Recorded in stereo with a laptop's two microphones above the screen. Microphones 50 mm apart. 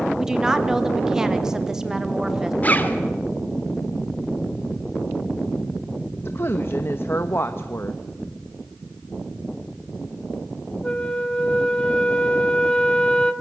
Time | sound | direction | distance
0.2 | a woman speaking | 10° right (ahead or behind) | 1.4 m
2.6 | a zipper | 30° left (ahead or behind) | 2 m
6.2 | a woman speaking | 45° left (ahead or behind) | 0.9 m
10.8 | a flute | 20° left (ahead or behind) | 1.1 m